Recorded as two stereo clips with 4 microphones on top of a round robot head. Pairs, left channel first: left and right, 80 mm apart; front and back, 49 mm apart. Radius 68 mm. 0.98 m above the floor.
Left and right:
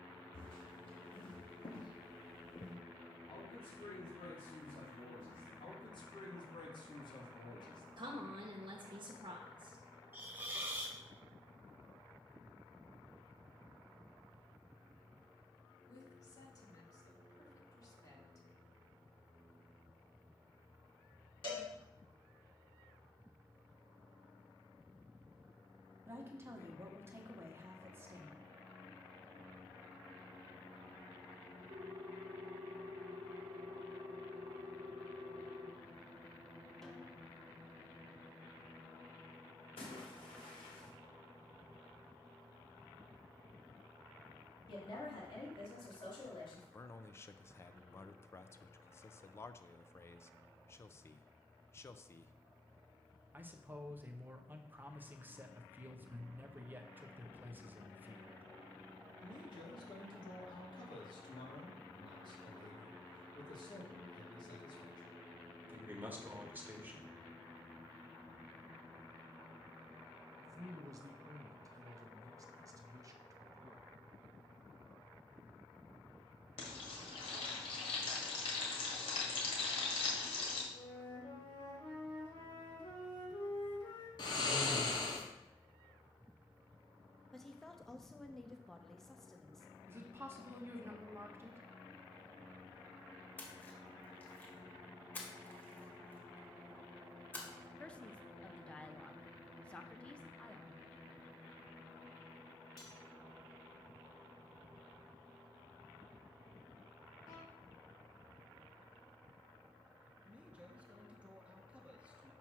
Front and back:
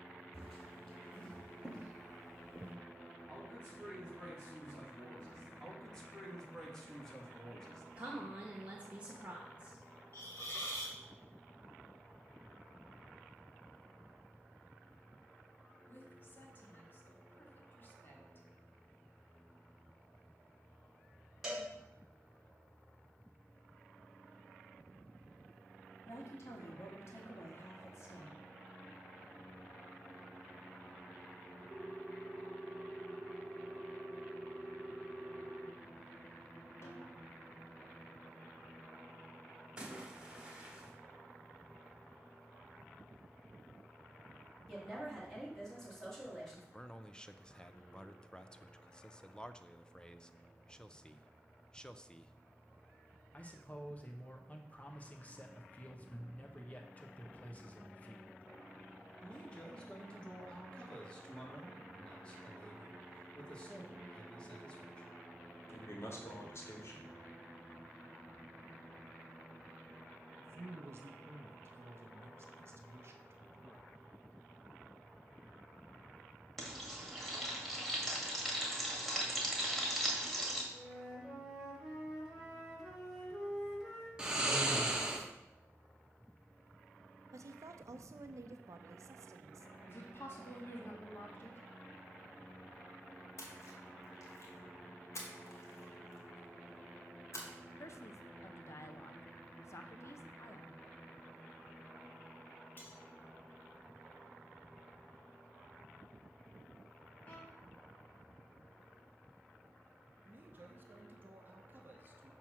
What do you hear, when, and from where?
0.3 s footsteps: 90° left, 2.0 m; by 1.9 s 80° left, 3 m
1.6 s footsteps: 85° left, 1.9 m; by 2.8 s 130° left, 1.5 m
3.3 s a man speaking: 80° left, 3 m
5.6 s a man speaking: 80° left, 2 m
8.0 s a woman speaking: 115° right, 1.0 m
10.1 s a hiss: 50° right, 0.5 m
15.8 s a woman speaking: 50° left, 2.0 m
21.4 s a cowbell: 90° left, 2.5 m
26.1 s a woman speaking: 30° right, 1.3 m
31.7 s a ringtone: 95° right, 0.9 m
36.8 s a snare drum: 5° left, 1.6 m
39.8 s a splash: 110° left, 1.4 m
44.7 s a woman speaking: 85° left, 1.9 m
46.7 s a man speaking: 60° left, 0.5 m
53.3 s a man speaking: 40° right, 0.7 m
59.2 s a man speaking: 70° left, 2 m
65.6 s a man speaking: 25° right, 1.5 m
70.4 s a man speaking: 140° right, 0.6 m
76.6 s frying: 90° left, 1.7 m
80.7 s a flute: 95° left, 3 m
84.2 s snoring: 105° left, 1.3 m
87.3 s a woman speaking: 175° left, 0.6 m
89.9 s a woman speaking: 35° right, 1.3 m
93.4 s a splash: 20° left, 1.6 m
97.8 s a man speaking: 15° left, 0.6 m
102.8 s cutlery clinking: 50° left, 2 m
107.3 s a violin: 60° left, 2.5 m
110.2 s a man speaking: 160° right, 0.9 m